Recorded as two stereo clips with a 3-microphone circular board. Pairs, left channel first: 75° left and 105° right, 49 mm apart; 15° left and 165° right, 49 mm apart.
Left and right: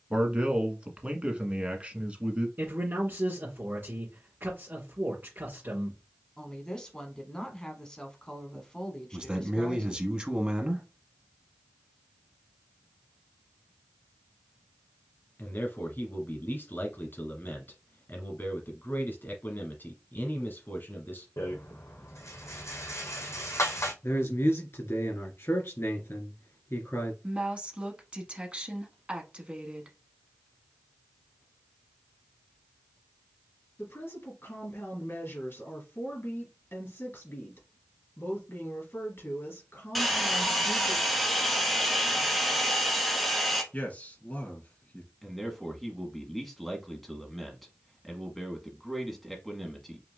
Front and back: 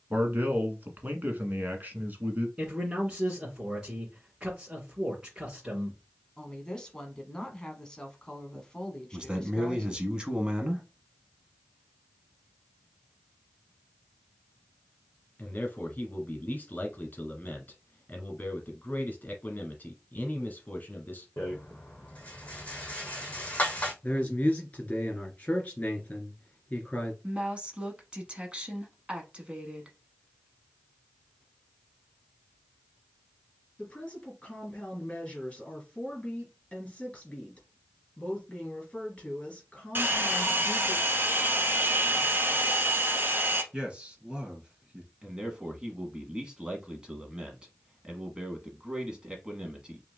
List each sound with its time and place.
0.1 s a man speaking: 155° right, 1.4 m
2.6 s a man speaking: 100° right, 2 m
6.4 s a woman speaking: 45° left, 1.1 m
9.1 s a man speaking: 130° right, 1.1 m
15.4 s a man speaking: 55° left, 1.6 m
21.4 s a rattle: 75° left, 1.5 m
24.0 s a man speaking: 70° left, 2.5 m
27.2 s a woman speaking: 130° right, 1.1 m
33.8 s a woman speaking: 75° left, 2.5 m
40.0 s a hair dryer: 165° left, 1.1 m
43.7 s a man speaking: 125° left, 2.5 m
45.2 s a man speaking: 160° left, 1.4 m